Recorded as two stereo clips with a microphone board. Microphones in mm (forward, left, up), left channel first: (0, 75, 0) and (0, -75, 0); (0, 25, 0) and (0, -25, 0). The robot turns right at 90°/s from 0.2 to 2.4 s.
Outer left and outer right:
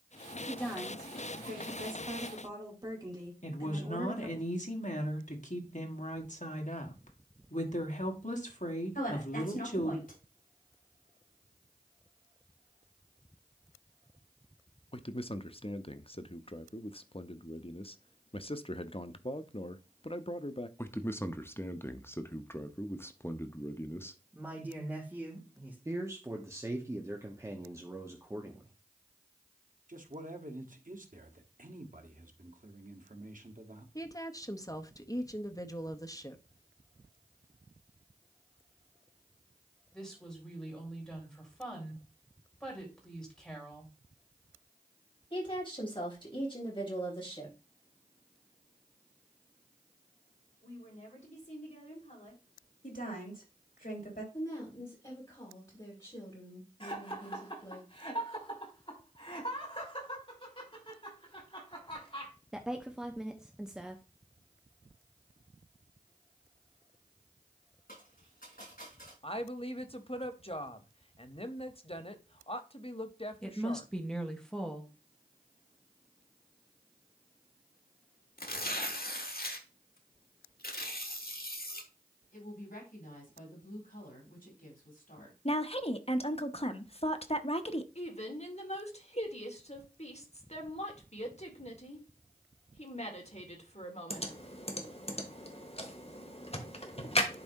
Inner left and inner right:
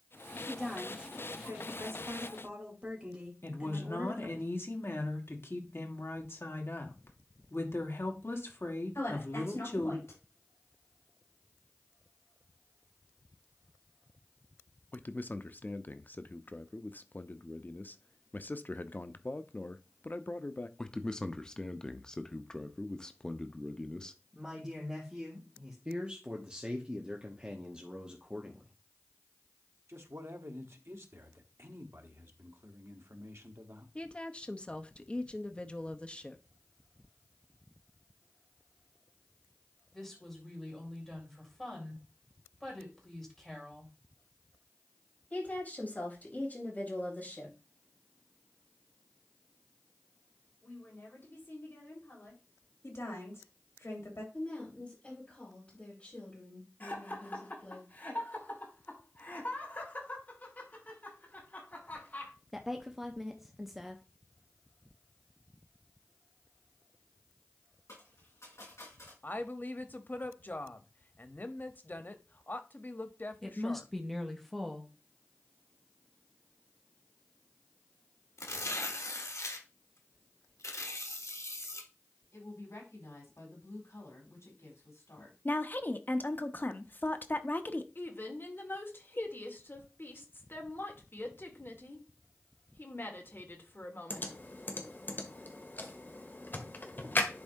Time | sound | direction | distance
0.5 | a woman speaking | 155° left | 2.5 m
3.4 | a woman speaking | 55° left (ahead or behind) | 1.5 m
8.9 | a woman speaking | 65° left (ahead or behind) | 5.5 m
14.9 | a man speaking | 40° left (ahead or behind) | 0.5 m
20.8 | a man speaking | 15° left (ahead or behind) | 0.6 m
24.3 | a man speaking | 10° right (ahead or behind) | 2.0 m
25.9 | a man speaking | 20° right (ahead or behind) | 1.0 m
29.9 | a man speaking | 60° right (ahead or behind) | 1.2 m
34.0 | a woman speaking | 25° left (ahead or behind) | 0.8 m
39.9 | a woman speaking | 5° left (ahead or behind) | 3.5 m
45.3 | a woman speaking | 35° left (ahead or behind) | 4 m
50.6 | a woman speaking | 55° left (ahead or behind) | 4 m
52.8 | a woman speaking | 65° left (ahead or behind) | 3 m
54.3 | a woman speaking | 30° left (ahead or behind) | 4 m
56.8 | laughter | 35° left (ahead or behind) | 3.5 m
62.5 | a woman speaking | 5° right (ahead or behind) | 0.7 m
67.9 | a dropped coin | 75° left (ahead or behind) | 6.5 m
69.2 | a woman speaking | 40° left (ahead or behind) | 0.8 m
73.4 | a woman speaking | 5° left (ahead or behind) | 1.1 m
78.4 | tearing paper | 90° left | 1.1 m
82.3 | a woman speaking | 70° left (ahead or behind) | 4.5 m
85.5 | a woman speaking | 40° left (ahead or behind) | 0.7 m
88.0 | a woman speaking | 45° left (ahead or behind) | 1.8 m
94.1 | typing on a keyboard | 40° left (ahead or behind) | 1.1 m